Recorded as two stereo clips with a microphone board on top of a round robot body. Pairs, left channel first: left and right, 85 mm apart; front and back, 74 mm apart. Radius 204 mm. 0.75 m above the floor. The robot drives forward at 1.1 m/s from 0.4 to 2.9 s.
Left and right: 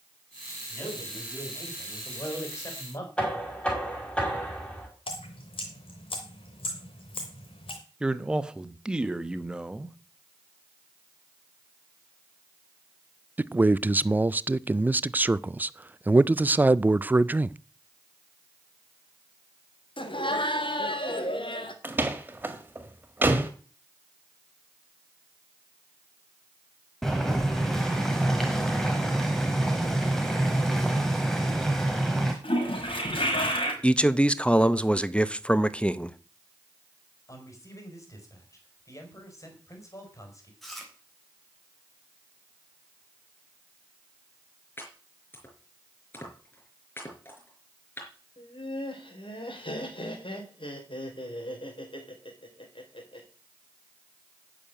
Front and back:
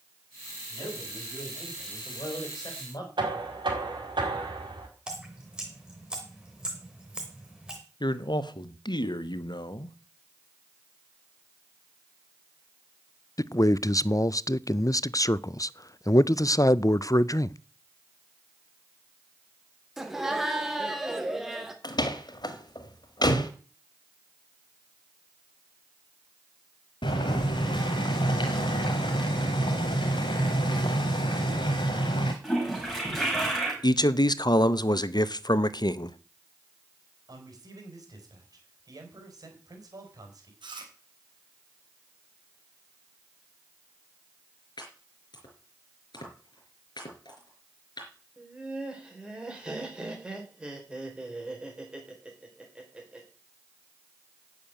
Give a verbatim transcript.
Nobody is doing anything with the world except Mother. You're an awful dear, you know. Dick waved his maul stick in mystic circles and went to the sideboard for a drink. Each of these columns was a gift from a king. On receiving this dispatch, the Emperor sent Prince Volkonsky.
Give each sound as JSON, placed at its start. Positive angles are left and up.
{"t": 0.7, "sound": "a man speaking", "azimuth_deg": 25, "distance_m": 7.5}
{"t": 3.2, "sound": "knocking", "azimuth_deg": 170, "distance_m": 5.0}
{"t": 5.1, "sound": "dripping", "azimuth_deg": 100, "distance_m": 0.6}
{"t": 8.0, "sound": "a man speaking", "azimuth_deg": -10, "distance_m": 1.2}
{"t": 13.4, "sound": "a man speaking", "azimuth_deg": -25, "distance_m": 0.6}
{"t": 20.0, "sound": "laughter", "azimuth_deg": 95, "distance_m": 1.9}
{"t": 21.8, "sound": "a door slam", "azimuth_deg": -20, "distance_m": 1.8}
{"t": 27.0, "sound": "boiling", "azimuth_deg": 5, "distance_m": 0.7}
{"t": 32.4, "sound": "a toilet flushing", "azimuth_deg": 85, "distance_m": 5.5}
{"t": 33.8, "sound": "a man speaking", "azimuth_deg": 15, "distance_m": 0.9}
{"t": 37.3, "sound": "a man speaking", "azimuth_deg": 145, "distance_m": 4.5}
{"t": 40.6, "sound": "chewing", "azimuth_deg": 180, "distance_m": 3.5}
{"t": 44.8, "sound": "chopping", "azimuth_deg": 25, "distance_m": 4.5}
{"t": 48.4, "sound": "laughter", "azimuth_deg": 100, "distance_m": 4.5}